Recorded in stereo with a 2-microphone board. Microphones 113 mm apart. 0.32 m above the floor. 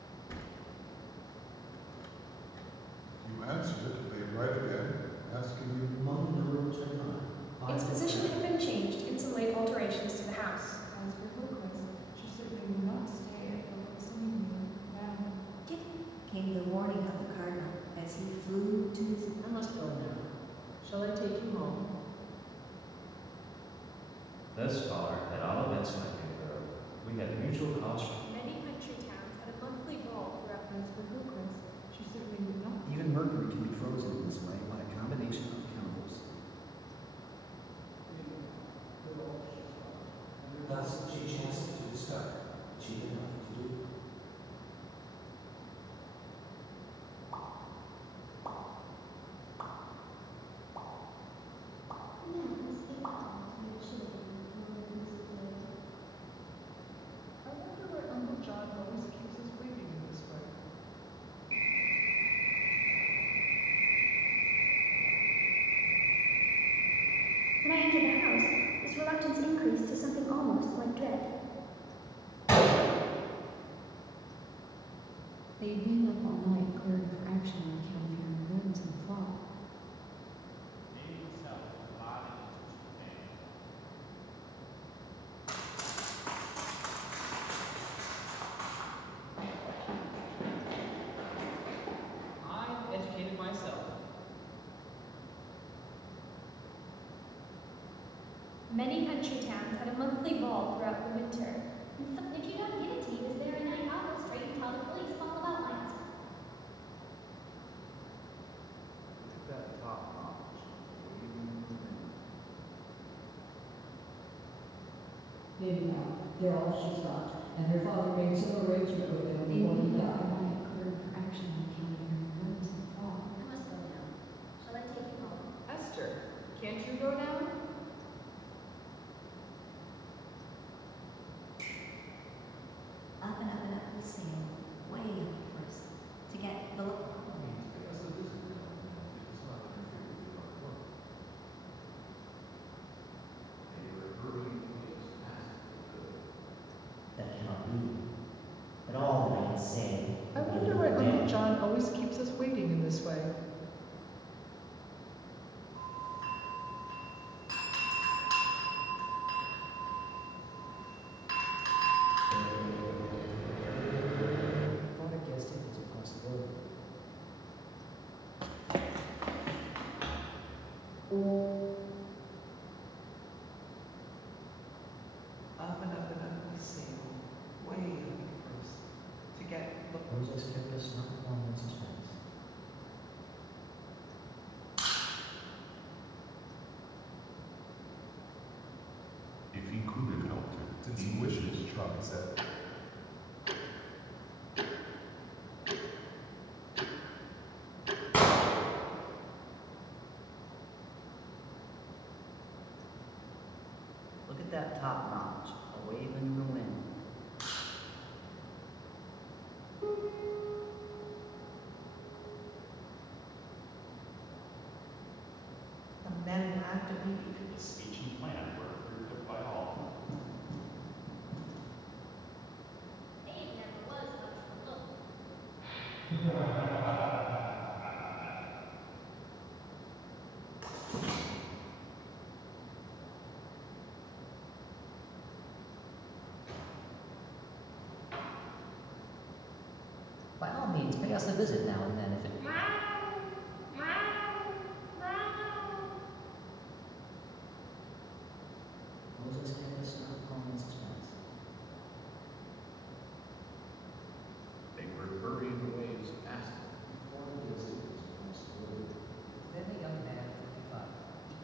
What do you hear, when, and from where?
0.3 s a sliding door: 30° left (ahead or behind), 0.7 m
3.0 s a man speaking: 30° right (ahead or behind), 1.5 m
6.0 s a man speaking: 65° right (ahead or behind), 3 m
7.7 s a woman speaking: 5° left (ahead or behind), 1.8 m
10.9 s a woman speaking: 30° left (ahead or behind), 1.3 m
15.7 s a woman speaking: 40° right (ahead or behind), 1.6 m
19.4 s a woman speaking: 30° right (ahead or behind), 1.3 m
24.6 s a man speaking: 5° left (ahead or behind), 1.2 m
28.2 s a woman speaking: 25° left (ahead or behind), 0.9 m
30.7 s a woman speaking: 20° right (ahead or behind), 1.0 m
32.9 s a man speaking: 15° right (ahead or behind), 1.1 m
38.1 s a woman speaking: 35° right (ahead or behind), 3 m
40.7 s a man speaking: 65° right (ahead or behind), 2 m
47.3 s a pop: 20° right (ahead or behind), 1.4 m
52.2 s a woman speaking: 55° right (ahead or behind), 2 m
57.5 s a woman speaking: 5° right (ahead or behind), 1.6 m
61.5 s an alarm: 55° right (ahead or behind), 1.4 m
67.6 s a woman speaking: 20° right (ahead or behind), 1.1 m
72.5 s a gunshot: 25° left (ahead or behind), 1.2 m
75.6 s a woman speaking: 35° right (ahead or behind), 1.0 m
80.9 s a man speaking: 35° left (ahead or behind), 1.3 m
85.5 s running footsteps: 45° left (ahead or behind), 1.1 m; by 92.3 s 45° right (ahead or behind), 5 m
92.4 s a man speaking: 10° right (ahead or behind), 1.5 m
98.7 s a woman speaking: 10° right (ahead or behind), 1.3 m
102.3 s a woman speaking: 50° right (ahead or behind), 1.9 m
109.2 s a man speaking: 25° right (ahead or behind), 1.1 m
115.6 s a woman speaking: 60° right (ahead or behind), 2.5 m
119.5 s a woman speaking: 10° right (ahead or behind), 2.5 m
123.4 s a woman speaking: 15° left (ahead or behind), 1.8 m
125.7 s a woman speaking: 15° left (ahead or behind), 1.2 m
131.6 s a finger snap: 40° right (ahead or behind), 2.5 m
133.2 s a woman speaking: 45° left (ahead or behind), 1.1 m
137.0 s a man speaking: 25° right (ahead or behind), 1.2 m
143.6 s a man speaking: 20° left (ahead or behind), 3 m
147.2 s a man speaking: 20° left (ahead or behind), 1.4 m
150.3 s a woman speaking: centre (ahead or behind), 1.0 m
155.8 s a doorbell: 35° right (ahead or behind), 2 m
162.3 s a microwave: 10° left (ahead or behind), 0.8 m
164.8 s a man speaking: 10° right (ahead or behind), 1.1 m
168.4 s running footsteps: 60° right (ahead or behind), 0.5 m; by 170.3 s 20° right (ahead or behind), 2.5 m
171.1 s a piano: 30° right (ahead or behind), 1.6 m
175.6 s a woman speaking: 15° left (ahead or behind), 1.4 m
180.1 s a man speaking: 15° right (ahead or behind), 1.2 m
184.8 s chewing: 65° right (ahead or behind), 1.6 m
189.5 s a man speaking: 20° right (ahead or behind), 1.0 m
190.8 s a man speaking: 20° left (ahead or behind), 1.3 m
192.4 s ticking: 65° right (ahead or behind), 0.5 m
198.1 s an explosion: 20° left (ahead or behind), 1.5 m
204.3 s a man speaking: 10° right (ahead or behind), 0.9 m
207.4 s chewing: 20° left (ahead or behind), 3 m
209.8 s a piano: 65° right (ahead or behind), 1.4 m
216.0 s a woman speaking: 30° right (ahead or behind), 1.5 m
217.5 s a man speaking: 15° left (ahead or behind), 1.6 m
219.8 s knocking: 35° left (ahead or behind), 1.5 m
223.2 s a woman speaking: 20° right (ahead or behind), 1.5 m
225.6 s laughter: 20° left (ahead or behind), 2.5 m
230.6 s writing: 15° right (ahead or behind), 2.0 m
236.2 s a drawer: 5° left (ahead or behind), 2 m
240.4 s a man speaking: 35° left (ahead or behind), 1.2 m
242.4 s a cat meowing: centre (ahead or behind), 1.0 m
249.2 s a man speaking: 30° right (ahead or behind), 2 m
254.6 s a man speaking: 10° left (ahead or behind), 1.1 m
256.9 s a man speaking: 55° right (ahead or behind), 3 m
259.3 s a man speaking: 20° right (ahead or behind), 1.5 m